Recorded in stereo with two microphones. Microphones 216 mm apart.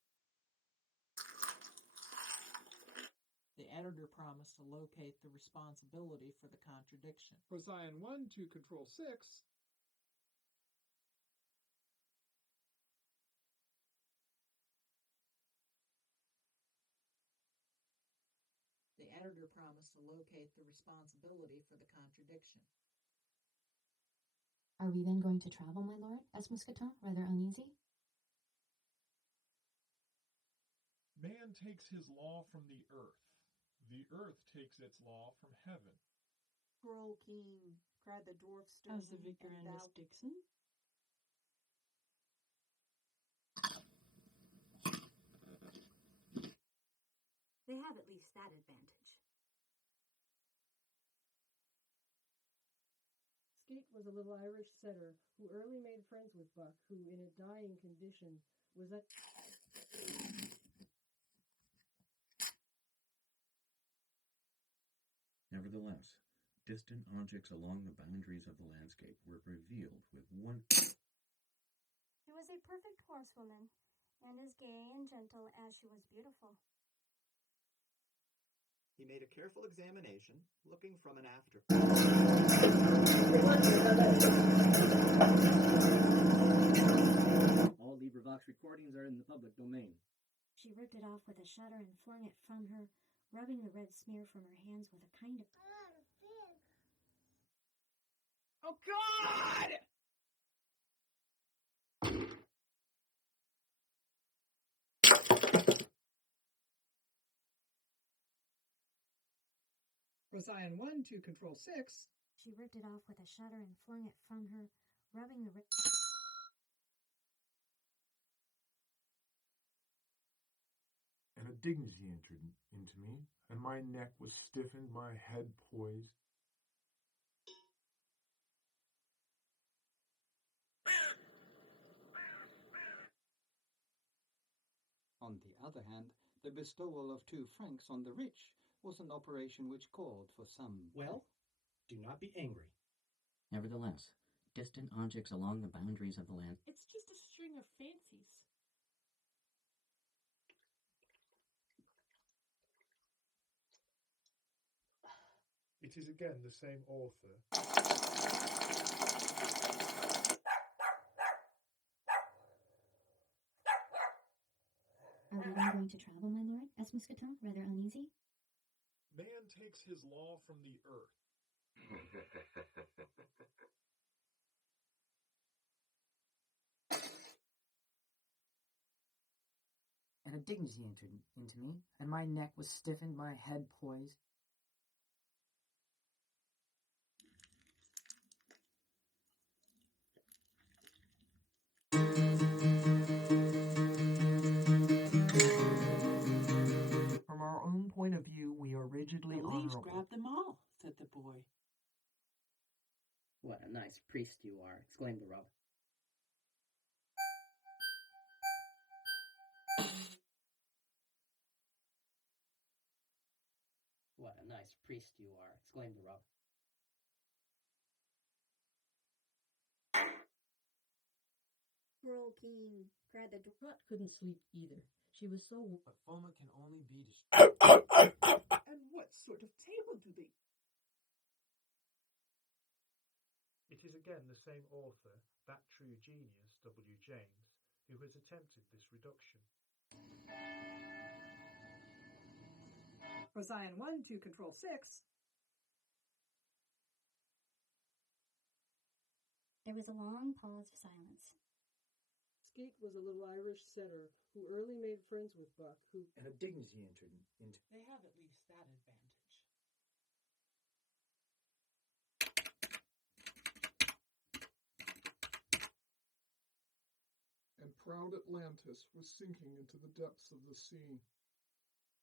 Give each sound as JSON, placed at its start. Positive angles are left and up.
{"t": 1.2, "sound": "chewing", "side_deg": -65, "distance_m": 0.8}
{"t": 3.6, "sound": "a woman speaking", "side_deg": 25, "distance_m": 1.0}
{"t": 7.5, "sound": "a woman speaking", "side_deg": -25, "distance_m": 1.6}
{"t": 19.0, "sound": "a woman speaking", "side_deg": -45, "distance_m": 1.5}
{"t": 24.8, "sound": "a woman speaking", "side_deg": -20, "distance_m": 1.2}
{"t": 31.2, "sound": "a man speaking", "side_deg": -55, "distance_m": 2.0}
{"t": 36.8, "sound": "a woman speaking", "side_deg": -15, "distance_m": 1.3}
{"t": 38.9, "sound": "a woman speaking", "side_deg": -30, "distance_m": 1.1}
{"t": 43.6, "sound": "chewing", "side_deg": -85, "distance_m": 1.8}
{"t": 47.7, "sound": "a woman speaking", "side_deg": -10, "distance_m": 2.5}
{"t": 53.6, "sound": "a woman speaking", "side_deg": -15, "distance_m": 1.5}
{"t": 59.1, "sound": "tape being pulled", "side_deg": 40, "distance_m": 0.6}
{"t": 65.5, "sound": "a man speaking", "side_deg": -50, "distance_m": 3.0}
{"t": 70.7, "sound": "crumpling", "side_deg": -45, "distance_m": 0.5}
{"t": 72.3, "sound": "a woman speaking", "side_deg": -15, "distance_m": 1.0}
{"t": 79.0, "sound": "a man speaking", "side_deg": -35, "distance_m": 2.0}
{"t": 81.7, "sound": "hammering", "side_deg": -15, "distance_m": 2.5}
{"t": 87.8, "sound": "a man speaking", "side_deg": -50, "distance_m": 2.5}
{"t": 90.6, "sound": "a woman speaking", "side_deg": -30, "distance_m": 1.6}
{"t": 95.5, "sound": "a child speaking", "side_deg": -65, "distance_m": 2.5}
{"t": 98.6, "sound": "a shout", "side_deg": -15, "distance_m": 1.5}
{"t": 102.0, "sound": "a gunshot", "side_deg": -20, "distance_m": 1.7}
{"t": 105.0, "sound": "breaking glass", "side_deg": 35, "distance_m": 0.7}
{"t": 110.3, "sound": "a woman speaking", "side_deg": -40, "distance_m": 2.0}
{"t": 112.4, "sound": "a woman speaking", "side_deg": 15, "distance_m": 1.2}
{"t": 115.7, "sound": "a bell", "side_deg": -25, "distance_m": 0.7}
{"t": 121.4, "sound": "a man speaking", "side_deg": 10, "distance_m": 1.4}
{"t": 127.5, "sound": "a cowbell", "side_deg": 0, "distance_m": 2.0}
{"t": 130.8, "sound": "a bird", "side_deg": 25, "distance_m": 1.0}
{"t": 135.2, "sound": "a man speaking", "side_deg": -25, "distance_m": 1.2}
{"t": 140.9, "sound": "a man speaking", "side_deg": -30, "distance_m": 3.0}
{"t": 143.5, "sound": "a man speaking", "side_deg": 25, "distance_m": 1.5}
{"t": 146.7, "sound": "a woman speaking", "side_deg": 30, "distance_m": 1.3}
{"t": 150.5, "sound": "a gasp", "side_deg": -40, "distance_m": 3.0}
{"t": 155.8, "sound": "a man speaking", "side_deg": -35, "distance_m": 3.0}
{"t": 157.5, "sound": "boiling", "side_deg": 0, "distance_m": 1.0}
{"t": 160.4, "sound": "a dog barking", "side_deg": -35, "distance_m": 3.0}
{"t": 165.3, "sound": "a woman speaking", "side_deg": -40, "distance_m": 1.5}
{"t": 169.1, "sound": "a man speaking", "side_deg": -20, "distance_m": 2.5}
{"t": 171.8, "sound": "laughter", "side_deg": -50, "distance_m": 2.5}
{"t": 176.9, "sound": "breaking glass", "side_deg": -45, "distance_m": 3.0}
{"t": 180.2, "sound": "a man speaking", "side_deg": 20, "distance_m": 1.3}
{"t": 187.2, "sound": "crushing", "side_deg": -70, "distance_m": 0.8}
{"t": 191.9, "sound": "a guitar", "side_deg": 0, "distance_m": 1.7}
{"t": 197.3, "sound": "a woman speaking", "side_deg": -10, "distance_m": 1.1}
{"t": 199.3, "sound": "a woman speaking", "side_deg": -30, "distance_m": 1.4}
{"t": 203.4, "sound": "a man speaking", "side_deg": -45, "distance_m": 3.0}
{"t": 207.2, "sound": "a ringtone", "side_deg": -15, "distance_m": 0.9}
{"t": 209.8, "sound": "a snare drum", "side_deg": -25, "distance_m": 1.3}
{"t": 214.2, "sound": "a man speaking", "side_deg": -30, "distance_m": 3.0}
{"t": 219.9, "sound": "a clap", "side_deg": -35, "distance_m": 1.5}
{"t": 222.0, "sound": "a woman speaking", "side_deg": -40, "distance_m": 3.0}
{"t": 223.6, "sound": "a woman speaking", "side_deg": 25, "distance_m": 2.0}
{"t": 225.9, "sound": "a man speaking", "side_deg": -25, "distance_m": 1.3}
{"t": 227.3, "sound": "a dog barking", "side_deg": 25, "distance_m": 1.1}
{"t": 228.7, "sound": "a woman speaking", "side_deg": -40, "distance_m": 1.7}
{"t": 233.7, "sound": "a man speaking", "side_deg": -5, "distance_m": 2.5}
{"t": 239.9, "sound": "a bell", "side_deg": -45, "distance_m": 1.6}
{"t": 243.3, "sound": "a woman speaking", "side_deg": -10, "distance_m": 2.0}
{"t": 249.7, "sound": "a woman speaking", "side_deg": -35, "distance_m": 1.4}
{"t": 252.4, "sound": "a woman speaking", "side_deg": 30, "distance_m": 1.9}
{"t": 256.2, "sound": "a man speaking", "side_deg": -45, "distance_m": 2.5}
{"t": 257.7, "sound": "a woman speaking", "side_deg": -35, "distance_m": 3.0}
{"t": 262.2, "sound": "typing on a keyboard", "side_deg": -50, "distance_m": 1.1}
{"t": 267.6, "sound": "a woman speaking", "side_deg": -55, "distance_m": 1.6}